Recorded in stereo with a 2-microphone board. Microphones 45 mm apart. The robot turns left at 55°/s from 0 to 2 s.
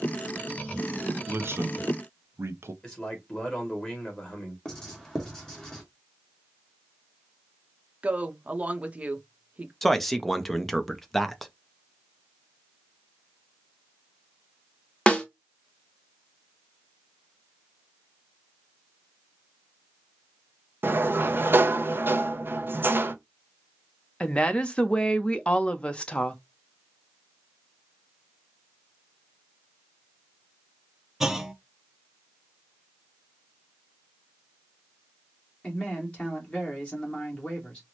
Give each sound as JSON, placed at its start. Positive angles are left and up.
{"t": 1.3, "sound": "a man speaking", "side_deg": -50, "distance_m": 0.6}
{"t": 2.8, "sound": "a man speaking", "side_deg": 20, "distance_m": 2.0}
{"t": 4.7, "sound": "writing", "side_deg": 15, "distance_m": 1.4}
{"t": 8.0, "sound": "a woman speaking", "side_deg": -30, "distance_m": 0.8}
{"t": 9.8, "sound": "a man speaking", "side_deg": 5, "distance_m": 0.6}
{"t": 15.1, "sound": "a snare drum", "side_deg": 25, "distance_m": 1.0}
{"t": 20.8, "sound": "a sliding door", "side_deg": -55, "distance_m": 0.5}
{"t": 24.2, "sound": "a woman speaking", "side_deg": 25, "distance_m": 0.7}
{"t": 31.2, "sound": "a clunk", "side_deg": -10, "distance_m": 0.5}
{"t": 35.6, "sound": "a man speaking", "side_deg": 25, "distance_m": 1.8}